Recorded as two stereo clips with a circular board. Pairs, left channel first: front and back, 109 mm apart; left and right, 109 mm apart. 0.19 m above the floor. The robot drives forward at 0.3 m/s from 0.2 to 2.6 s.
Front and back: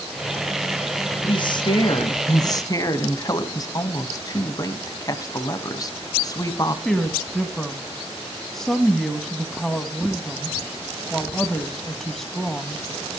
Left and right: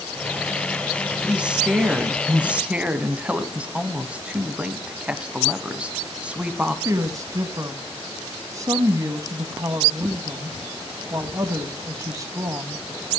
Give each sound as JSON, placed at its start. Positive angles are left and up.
{"t": 1.2, "sound": "a woman speaking", "azimuth_deg": -10, "distance_m": 1.6}
{"t": 6.8, "sound": "a woman speaking", "azimuth_deg": -85, "distance_m": 1.8}